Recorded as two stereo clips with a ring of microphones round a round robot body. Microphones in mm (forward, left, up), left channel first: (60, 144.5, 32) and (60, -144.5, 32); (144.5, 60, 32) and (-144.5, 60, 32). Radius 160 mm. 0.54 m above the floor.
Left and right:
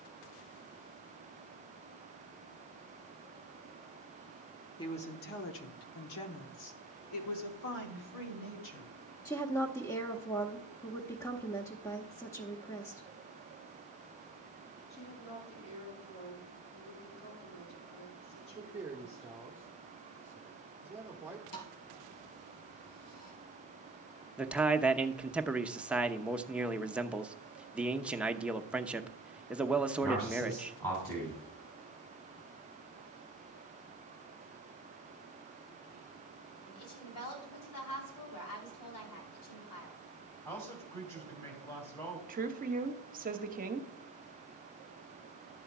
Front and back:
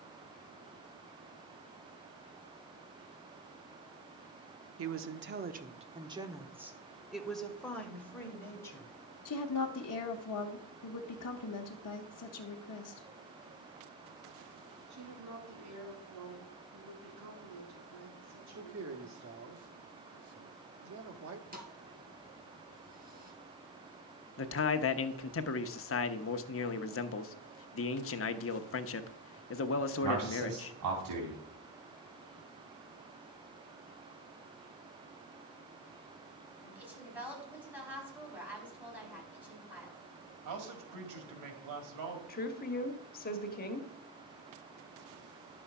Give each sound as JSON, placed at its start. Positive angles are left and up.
{"t": 4.8, "sound": "a woman speaking", "azimuth_deg": 165, "distance_m": 0.9}
{"t": 9.2, "sound": "a woman speaking", "azimuth_deg": 10, "distance_m": 1.0}
{"t": 14.9, "sound": "a woman speaking", "azimuth_deg": 150, "distance_m": 6.0}
{"t": 18.6, "sound": "a man speaking", "azimuth_deg": -170, "distance_m": 1.3}
{"t": 21.5, "sound": "a thud", "azimuth_deg": 120, "distance_m": 2.5}
{"t": 24.4, "sound": "a man speaking", "azimuth_deg": -5, "distance_m": 0.8}
{"t": 30.0, "sound": "a man speaking", "azimuth_deg": 170, "distance_m": 3.5}
{"t": 36.6, "sound": "a woman speaking", "azimuth_deg": 95, "distance_m": 5.0}
{"t": 40.5, "sound": "a man speaking", "azimuth_deg": 170, "distance_m": 2.5}
{"t": 42.3, "sound": "a woman speaking", "azimuth_deg": -45, "distance_m": 1.2}